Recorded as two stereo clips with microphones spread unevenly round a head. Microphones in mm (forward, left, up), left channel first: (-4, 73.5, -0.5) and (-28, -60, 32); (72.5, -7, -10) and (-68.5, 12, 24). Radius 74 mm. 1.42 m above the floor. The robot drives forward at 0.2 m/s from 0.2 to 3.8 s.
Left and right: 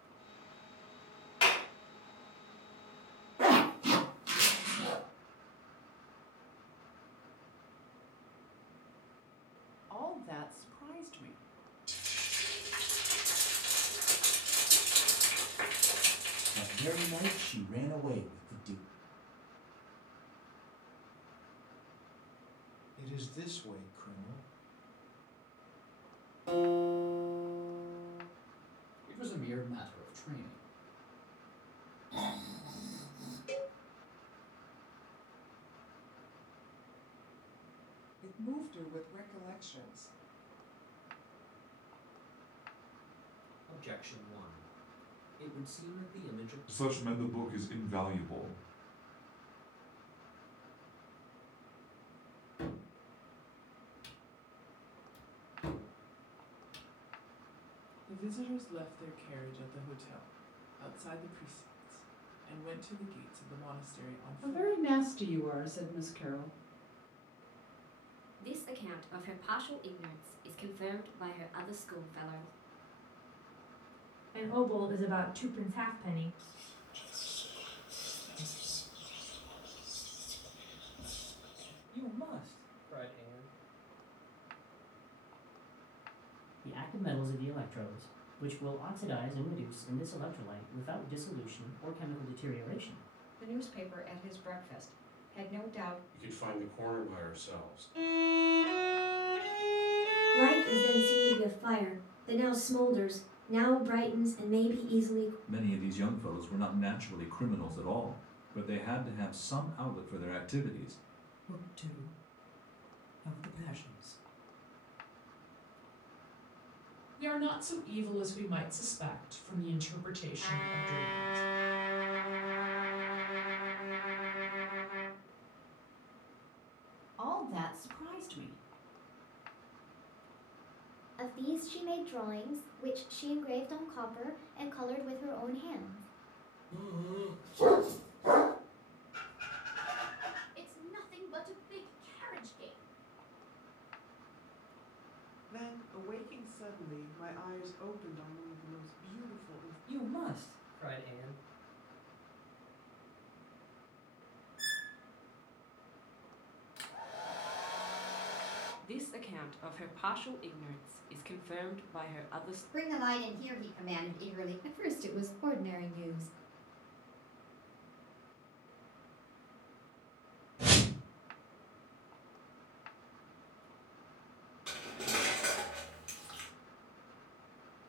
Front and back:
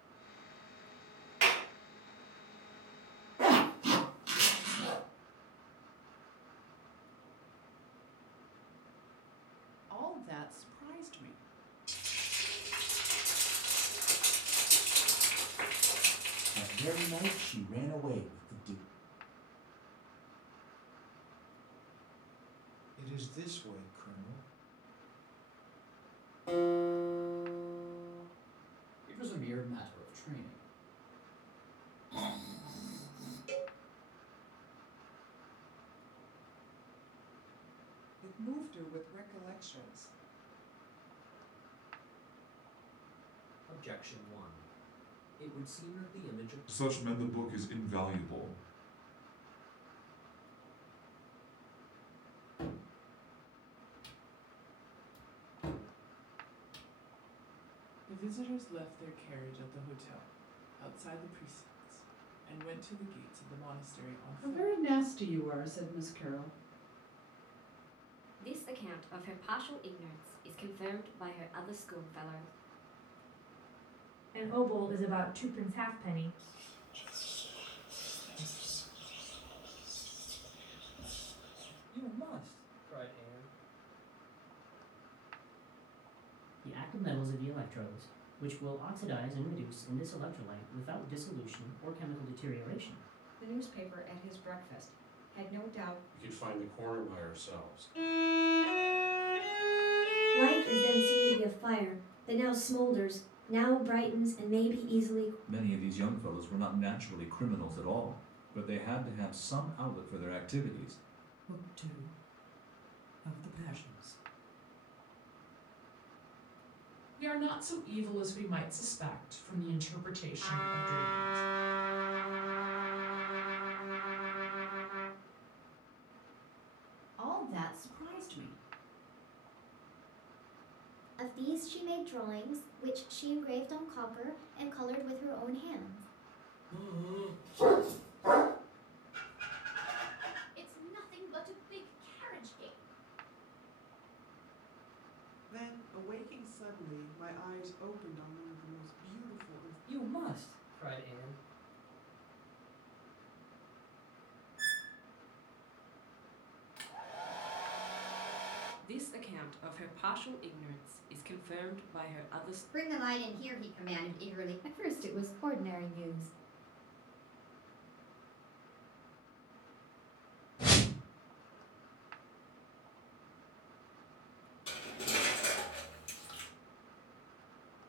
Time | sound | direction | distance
1.4 | a clap | 135° left | 0.8 m
3.4 | a zipper | 140° right | 0.9 m
9.9 | a woman speaking | 160° left | 0.6 m
11.9 | frying | 125° right | 1.7 m
16.5 | a man speaking | 110° right | 0.6 m
23.0 | a man speaking | 135° left | 0.7 m
26.5 | a guitar | 90° right | 1.2 m
29.1 | a man speaking | 160° right | 1.7 m
32.1 | snoring | 135° right | 1.2 m
33.5 | a cowbell | 170° left | 0.9 m
38.2 | a woman speaking | 140° left | 1.0 m
43.7 | a man speaking | 80° right | 1.3 m
46.7 | a man speaking | 5° right | 0.6 m
52.6 | a cupboard door | 60° left | 0.6 m
58.1 | a woman speaking | 150° right | 1.2 m
64.4 | a woman speaking | 150° left | 0.9 m
68.4 | a woman speaking | 100° right | 0.7 m
74.3 | a woman speaking | 160° right | 1.8 m
76.4 | whispering | 80° left | 0.6 m
81.9 | a man speaking | 140° right | 1.6 m
86.6 | a man speaking | 155° left | 1.4 m
93.4 | a woman speaking | 165° left | 1.3 m
96.1 | a man speaking | 120° right | 1.3 m
98.0 | a violin | 50° right | 0.7 m
100.3 | a woman speaking | 115° right | 1.1 m
105.5 | a man speaking | 150° left | 1.5 m
111.5 | a man speaking | 125° left | 0.8 m
117.2 | a woman speaking | 155° right | 1.8 m
120.4 | a trumpet | 150° left | 1.6 m
127.2 | a woman speaking | 165° right | 0.7 m
131.2 | a woman speaking | 160° left | 0.7 m
136.7 | a dog barking | 120° right | 1.7 m
139.1 | a squeak | 145° left | 1.7 m
140.6 | a woman speaking | 170° left | 1.1 m
145.5 | a woman speaking | 165° left | 0.8 m
149.9 | a man speaking | 145° right | 1.5 m
154.6 | a squeak | 170° right | 1.3 m
156.8 | a hair dryer | 80° left | 0.6 m
158.8 | a woman speaking | 150° left | 0.6 m
162.7 | a woman speaking | 170° right | 1.6 m
164.6 | a woman speaking | 115° right | 0.6 m
170.6 | a whoosh | 70° right | 0.8 m
174.7 | cutlery clinking | 50° right | 0.6 m